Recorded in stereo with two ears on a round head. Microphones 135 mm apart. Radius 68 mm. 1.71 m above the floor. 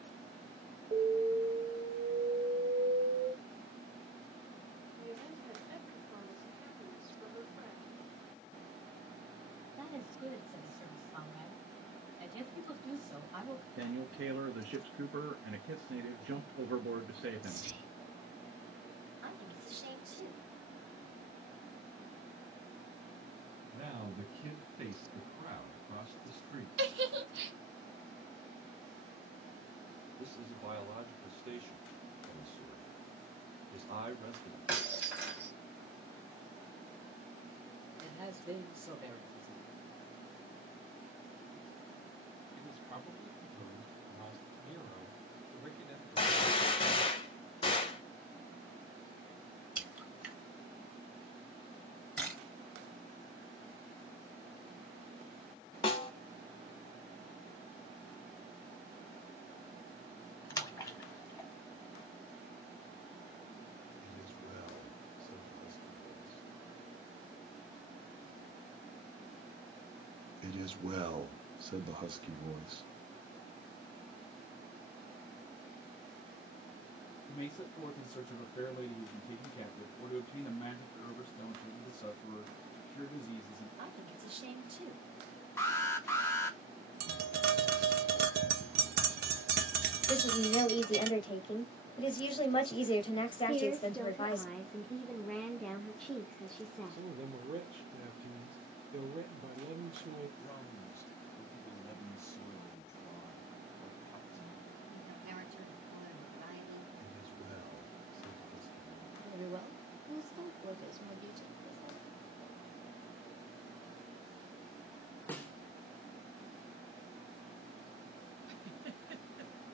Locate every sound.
0.9 s an alarm: 55° right (ahead or behind), 1.7 m
4.9 s a woman speaking: 20° right (ahead or behind), 1.9 m
9.8 s a woman speaking: 30° right (ahead or behind), 2.5 m
13.8 s a man speaking: 80° right, 0.8 m
17.4 s whispering: 45° right (ahead or behind), 2 m
19.2 s a woman speaking: 75° right (ahead or behind), 1.6 m
23.7 s a man speaking: 40° right (ahead or behind), 2.5 m
26.8 s a giggle: 80° right, 0.8 m
30.2 s a man speaking: 40° right (ahead or behind), 1.5 m
34.7 s breaking glass: 10° right (ahead or behind), 2.5 m
38.0 s a man speaking: 15° right (ahead or behind), 1.7 m
42.6 s a man speaking: 5° right (ahead or behind), 1.9 m
46.2 s a gunshot: 35° left (ahead or behind), 0.6 m
49.8 s a crack: 10° right (ahead or behind), 1.3 m
52.2 s a camera shutter: 5° left (ahead or behind), 2.5 m
55.8 s a snare drum: 35° left (ahead or behind), 0.7 m
60.5 s a splash: 25° left (ahead or behind), 0.8 m
64.0 s a man speaking: 60° right (ahead or behind), 1.2 m
70.4 s a man speaking: 35° right (ahead or behind), 0.7 m
77.3 s a man speaking: 30° left (ahead or behind), 0.8 m
83.8 s a woman speaking: 35° right (ahead or behind), 1.4 m
85.6 s an alarm: 20° left (ahead or behind), 0.7 m
87.0 s tapping: 65° right (ahead or behind), 0.7 m
90.1 s a woman speaking: 35° left (ahead or behind), 0.8 m
93.5 s a woman speaking: 5° left (ahead or behind), 0.6 m
96.9 s a man speaking: 35° right (ahead or behind), 0.7 m
100.4 s a man speaking: 15° left (ahead or behind), 1.3 m
104.9 s a woman speaking: 50° right (ahead or behind), 1.5 m
107.0 s a man speaking: 55° right (ahead or behind), 1.6 m
109.2 s a woman speaking: 25° right (ahead or behind), 1.4 m
115.3 s a snare drum: 10° left (ahead or behind), 0.6 m
118.5 s a giggle: 85° right, 0.6 m